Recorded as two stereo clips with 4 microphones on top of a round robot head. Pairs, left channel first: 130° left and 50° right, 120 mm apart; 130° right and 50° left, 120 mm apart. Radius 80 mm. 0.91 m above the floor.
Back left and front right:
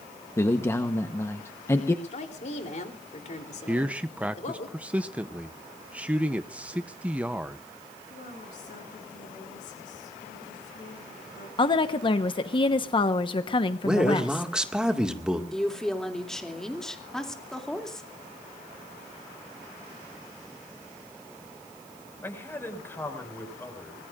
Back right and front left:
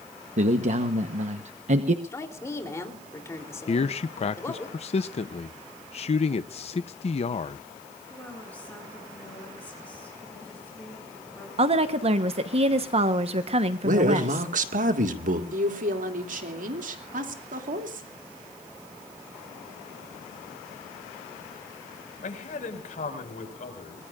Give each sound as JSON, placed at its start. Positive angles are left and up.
{"t": 0.4, "sound": "a man speaking", "azimuth_deg": 65, "distance_m": 1.1}
{"t": 2.0, "sound": "a woman speaking", "azimuth_deg": 160, "distance_m": 3.5}
{"t": 3.7, "sound": "a man speaking", "azimuth_deg": -125, "distance_m": 0.8}
{"t": 8.1, "sound": "a woman speaking", "azimuth_deg": 150, "distance_m": 9.5}
{"t": 11.6, "sound": "a woman speaking", "azimuth_deg": 85, "distance_m": 1.2}
{"t": 13.8, "sound": "a man speaking", "azimuth_deg": 35, "distance_m": 2.0}
{"t": 15.5, "sound": "a woman speaking", "azimuth_deg": 45, "distance_m": 3.0}
{"t": 22.2, "sound": "a man speaking", "azimuth_deg": -155, "distance_m": 5.5}